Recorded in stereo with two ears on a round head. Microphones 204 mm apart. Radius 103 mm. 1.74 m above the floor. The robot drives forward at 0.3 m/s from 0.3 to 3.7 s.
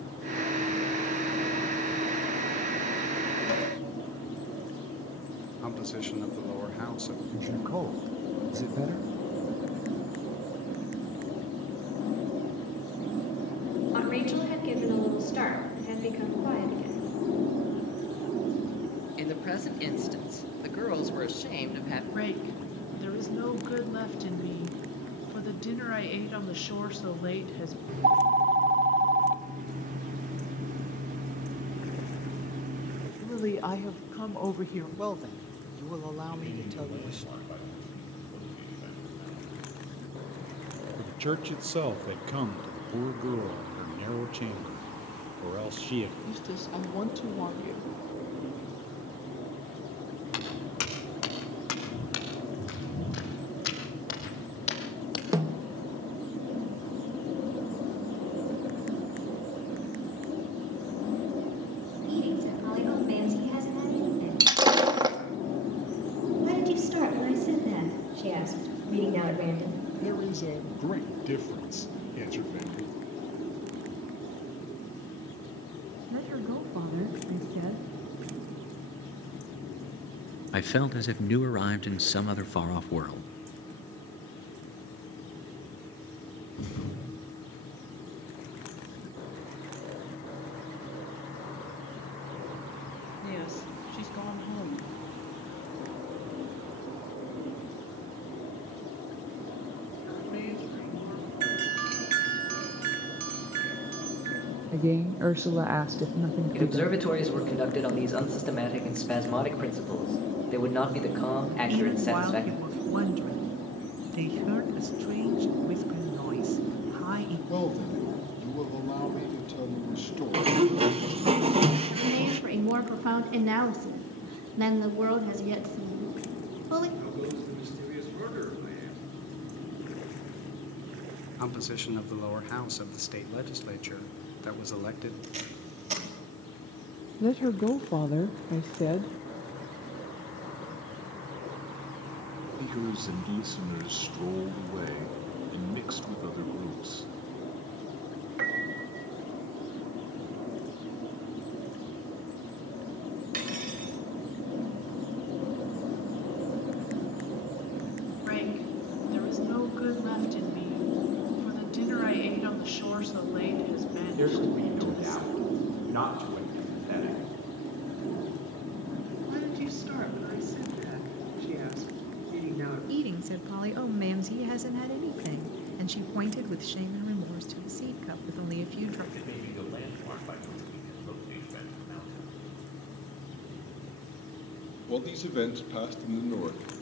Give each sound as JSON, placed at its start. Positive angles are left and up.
{"t": 3.5, "sound": "dishes clattering", "side_deg": 60, "distance_m": 6.5}
{"t": 5.6, "sound": "a man speaking", "side_deg": 5, "distance_m": 1.5}
{"t": 7.3, "sound": "a man speaking", "side_deg": -15, "distance_m": 1.4}
{"t": 13.9, "sound": "a woman speaking", "side_deg": 40, "distance_m": 7.0}
{"t": 19.2, "sound": "a woman speaking", "side_deg": 45, "distance_m": 2.0}
{"t": 22.1, "sound": "a woman speaking", "side_deg": 55, "distance_m": 1.6}
{"t": 27.9, "sound": "a phone ringing", "side_deg": -35, "distance_m": 0.7}
{"t": 33.2, "sound": "a woman speaking", "side_deg": 10, "distance_m": 1.9}
{"t": 35.0, "sound": "a man speaking", "side_deg": -5, "distance_m": 0.9}
{"t": 36.3, "sound": "a man speaking", "side_deg": 25, "distance_m": 9.5}
{"t": 41.0, "sound": "a man speaking", "side_deg": -25, "distance_m": 0.8}
{"t": 46.2, "sound": "a woman speaking", "side_deg": 25, "distance_m": 2.0}
{"t": 50.3, "sound": "footsteps", "side_deg": 75, "distance_m": 7.0}
{"t": 55.3, "sound": "a snare drum", "side_deg": -15, "distance_m": 1.1}
{"t": 62.1, "sound": "a woman speaking", "side_deg": -65, "distance_m": 7.5}
{"t": 64.4, "sound": "breaking glass", "side_deg": -20, "distance_m": 1.6}
{"t": 66.4, "sound": "a woman speaking", "side_deg": -30, "distance_m": 4.5}
{"t": 70.0, "sound": "a man speaking", "side_deg": 30, "distance_m": 1.5}
{"t": 76.1, "sound": "a woman speaking", "side_deg": -65, "distance_m": 1.7}
{"t": 80.5, "sound": "a man speaking", "side_deg": 50, "distance_m": 0.7}
{"t": 86.5, "sound": "a thud", "side_deg": 70, "distance_m": 7.0}
{"t": 93.2, "sound": "a woman speaking", "side_deg": 45, "distance_m": 3.0}
{"t": 100.0, "sound": "a woman speaking", "side_deg": 60, "distance_m": 6.0}
{"t": 101.4, "sound": "a doorbell", "side_deg": -85, "distance_m": 4.0}
{"t": 104.7, "sound": "a woman speaking", "side_deg": -10, "distance_m": 0.6}
{"t": 106.5, "sound": "a man speaking", "side_deg": 5, "distance_m": 3.0}
{"t": 111.5, "sound": "a man speaking", "side_deg": -70, "distance_m": 1.7}
{"t": 117.5, "sound": "a man speaking", "side_deg": 25, "distance_m": 3.0}
{"t": 120.3, "sound": "a sliding door", "side_deg": -25, "distance_m": 0.9}
{"t": 121.9, "sound": "a woman speaking", "side_deg": -80, "distance_m": 3.0}
{"t": 127.0, "sound": "a man speaking", "side_deg": -55, "distance_m": 6.5}
{"t": 131.4, "sound": "a man speaking", "side_deg": 80, "distance_m": 1.7}
{"t": 135.2, "sound": "tape being pulled", "side_deg": -30, "distance_m": 4.5}
{"t": 137.2, "sound": "a woman speaking", "side_deg": 20, "distance_m": 0.5}
{"t": 142.6, "sound": "a man speaking", "side_deg": -20, "distance_m": 1.7}
{"t": 148.4, "sound": "a piano", "side_deg": -65, "distance_m": 2.5}
{"t": 153.3, "sound": "cutlery clinking", "side_deg": -40, "distance_m": 5.0}
{"t": 158.2, "sound": "a woman speaking", "side_deg": 85, "distance_m": 4.5}
{"t": 164.2, "sound": "a man speaking", "side_deg": -80, "distance_m": 3.0}
{"t": 169.2, "sound": "a woman speaking", "side_deg": -50, "distance_m": 4.5}
{"t": 172.9, "sound": "a woman speaking", "side_deg": -55, "distance_m": 1.1}
{"t": 179.1, "sound": "a man speaking", "side_deg": 15, "distance_m": 9.0}
{"t": 184.9, "sound": "a man speaking", "side_deg": 30, "distance_m": 2.5}